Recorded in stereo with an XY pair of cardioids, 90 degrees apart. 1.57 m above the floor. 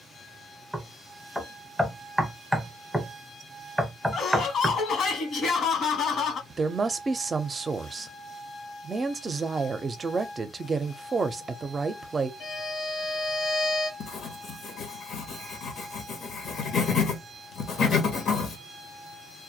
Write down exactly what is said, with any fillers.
Oh my God! There must be some source. Man's desire is directed to getting force at the right place.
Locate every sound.
0.7 s knocking: 5° right, 0.7 m
4.1 s laughter: 70° left, 1.2 m
6.5 s a woman speaking: 40° right, 0.5 m
12.4 s a violin: 65° left, 1.0 m
14.0 s writing: 65° left, 0.8 m